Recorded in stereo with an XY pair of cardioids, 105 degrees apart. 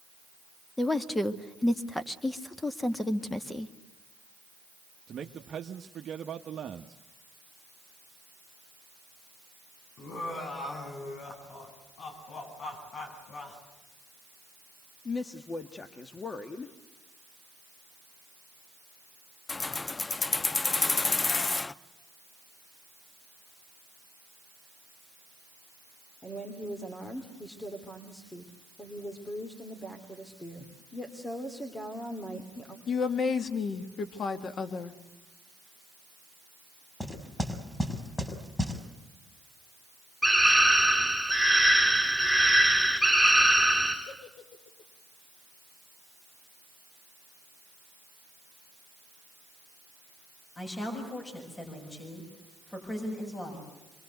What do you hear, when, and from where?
0.8 s a woman speaking: 15° left, 1.8 m
5.1 s a man speaking: 50° right, 1.1 m
10.0 s laughter: 60° left, 9.5 m
15.1 s a woman speaking: 35° left, 1.6 m
19.5 s keys jangling: 25° left, 0.8 m
26.2 s a woman speaking: 20° left, 3 m
32.9 s a woman speaking: 60° left, 2 m
37.0 s knocking: 10° left, 5.5 m
40.2 s a scream: 10° left, 4.5 m
44.1 s a giggle: 60° left, 4 m
50.6 s a woman speaking: 30° left, 7.5 m